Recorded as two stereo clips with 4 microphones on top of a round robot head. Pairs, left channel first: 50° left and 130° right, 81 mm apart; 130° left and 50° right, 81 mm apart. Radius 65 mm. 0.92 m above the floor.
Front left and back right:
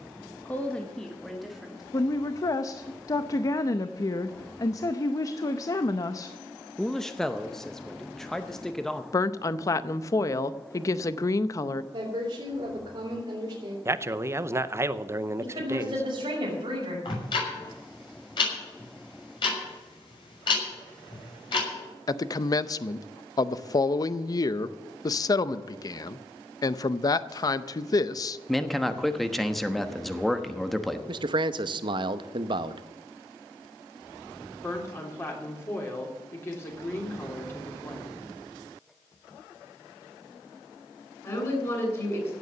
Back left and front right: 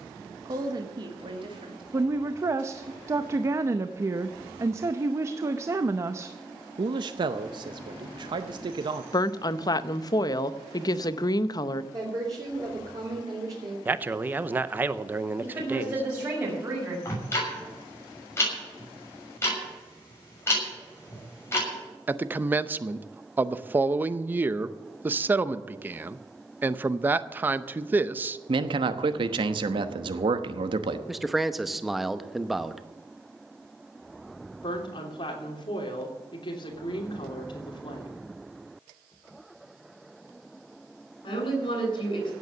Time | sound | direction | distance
0.5 | a woman speaking | 15° right | 1.5 m
1.9 | a woman speaking | 5° left | 0.7 m
6.8 | a man speaking | 35° right | 0.7 m
9.1 | a woman speaking | 95° left | 0.7 m
11.9 | a woman speaking | 95° right | 3.5 m
13.8 | a man speaking | 100° right | 0.8 m
15.4 | a woman speaking | 100° right | 5 m
17.1 | ticking | 75° left | 6.5 m
22.1 | a man speaking | 15° left | 0.7 m
28.5 | a man speaking | 40° right | 1.1 m
31.1 | a man speaking | 135° right | 0.9 m
34.6 | a woman speaking | 110° left | 3.5 m
41.2 | a woman speaking | 105° left | 8 m